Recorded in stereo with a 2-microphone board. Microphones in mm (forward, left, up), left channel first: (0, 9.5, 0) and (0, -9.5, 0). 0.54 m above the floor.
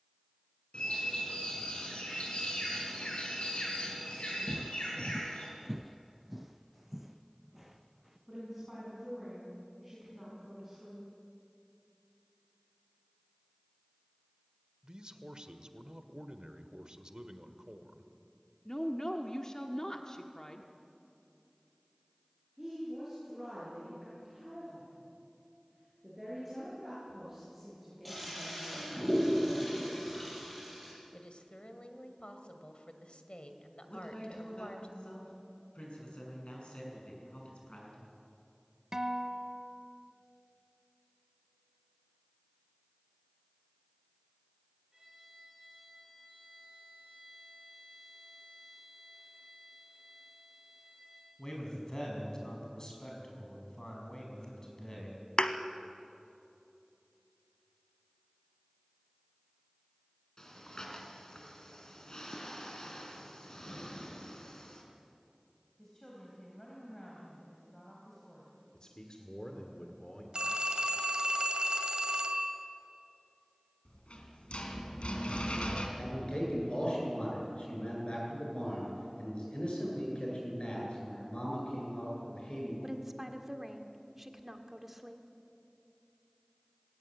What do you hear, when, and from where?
0.7 s a bird: 75° left (ahead or behind), 6 m
4.5 s footsteps: 5° right (ahead or behind), 0.6 m; by 8.2 s 10° right (ahead or behind), 2.5 m
8.3 s a woman speaking: 5° right (ahead or behind), 6 m
14.8 s a man speaking: 45° right (ahead or behind), 1.5 m
18.6 s a woman speaking: 35° left (ahead or behind), 1.1 m
22.6 s a woman speaking: 5° left (ahead or behind), 7.5 m
28.1 s a toilet flushing: 5° left (ahead or behind), 7.5 m
31.1 s a woman speaking: 70° left (ahead or behind), 2 m
33.9 s a man speaking: 70° left (ahead or behind), 7 m
38.9 s a guitar: 35° right (ahead or behind), 1.1 m
44.9 s a violin: 25° right (ahead or behind), 9.5 m
51.4 s a man speaking: 35° left (ahead or behind), 5.5 m
55.4 s a thud: 55° left (ahead or behind), 1.0 m
60.4 s breathing: 35° left (ahead or behind), 3.5 m
65.8 s a woman speaking: 20° left (ahead or behind), 3.5 m
68.7 s a man speaking: 45° left (ahead or behind), 2.0 m
70.3 s a phone ringing: 50° right (ahead or behind), 1.9 m
73.8 s a rattle: 80° left, 2.5 m
76.0 s a man speaking: 70° left (ahead or behind), 9.5 m
82.8 s a woman speaking: 10° right (ahead or behind), 1.7 m